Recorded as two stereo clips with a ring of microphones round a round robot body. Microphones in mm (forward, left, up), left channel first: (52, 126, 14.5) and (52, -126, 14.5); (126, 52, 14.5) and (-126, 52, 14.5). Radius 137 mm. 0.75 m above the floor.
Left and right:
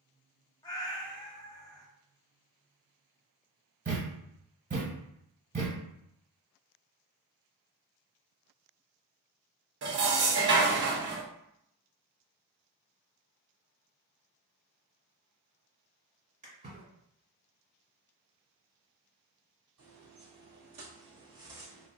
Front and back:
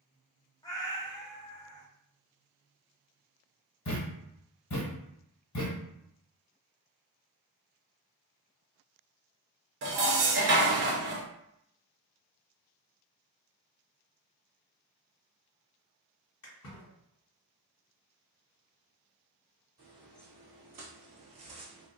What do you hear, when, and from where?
0.6 s a cat meowing: 45° left, 0.5 m
3.9 s a thud: 35° right, 1.3 m
9.8 s dishes clattering: 135° right, 0.6 m
16.4 s a splash: 30° right, 1.6 m
19.8 s footsteps: 125° right, 1.4 m; by 21.9 s 175° left, 0.7 m